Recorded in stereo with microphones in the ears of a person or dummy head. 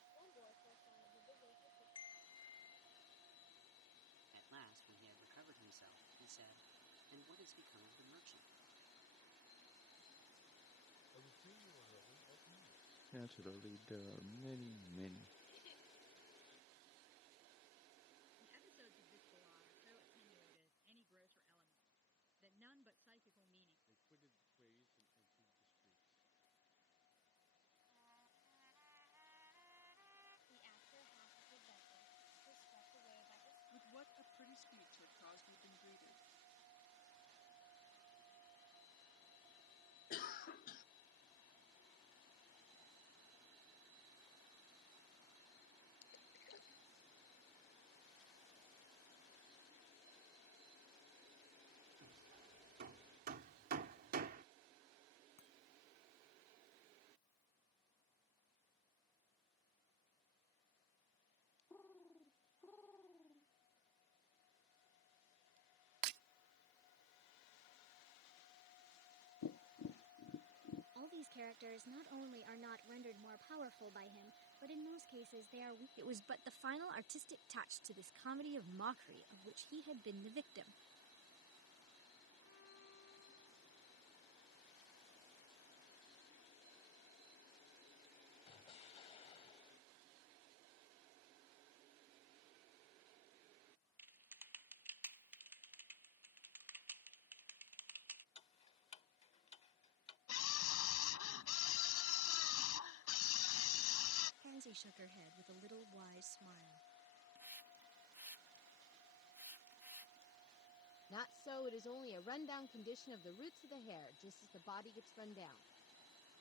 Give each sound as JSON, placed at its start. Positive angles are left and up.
{"t": 0.1, "sound": "a woman speaking", "side_deg": 25}
{"t": 1.9, "sound": "a bell", "side_deg": 25}
{"t": 4.3, "sound": "a man speaking", "side_deg": -80}
{"t": 11.1, "sound": "a man speaking", "side_deg": 30}
{"t": 13.1, "sound": "a man speaking", "side_deg": 5}
{"t": 15.4, "sound": "a giggle", "side_deg": 45}
{"t": 18.4, "sound": "a woman speaking", "side_deg": -10}
{"t": 23.9, "sound": "a man speaking", "side_deg": -5}
{"t": 27.8, "sound": "a trumpet", "side_deg": -15}
{"t": 30.5, "sound": "a woman speaking", "side_deg": 40}
{"t": 33.7, "sound": "a woman speaking", "side_deg": 80}
{"t": 40.1, "sound": "a cough", "side_deg": 40}
{"t": 46.0, "sound": "a splash", "side_deg": 60}
{"t": 52.0, "sound": "hammering", "side_deg": -50}
{"t": 55.4, "sound": "a bicycle bell", "side_deg": 15}
{"t": 61.7, "sound": "a bird", "side_deg": 10}
{"t": 66.0, "sound": "breaking glass", "side_deg": -45}
{"t": 69.4, "sound": "tapping", "side_deg": 85}
{"t": 71.0, "sound": "a woman speaking", "side_deg": -45}
{"t": 76.0, "sound": "a woman speaking", "side_deg": -60}
{"t": 82.4, "sound": "a violin", "side_deg": 60}
{"t": 88.5, "sound": "an explosion", "side_deg": 35}
{"t": 94.0, "sound": "typing on a keyboard", "side_deg": -10}
{"t": 98.3, "sound": "ticking", "side_deg": 30}
{"t": 100.3, "sound": "a scream", "side_deg": 85}
{"t": 104.4, "sound": "a woman speaking", "side_deg": -60}
{"t": 107.3, "sound": "a hiss", "side_deg": -10}
{"t": 111.1, "sound": "a woman speaking", "side_deg": 20}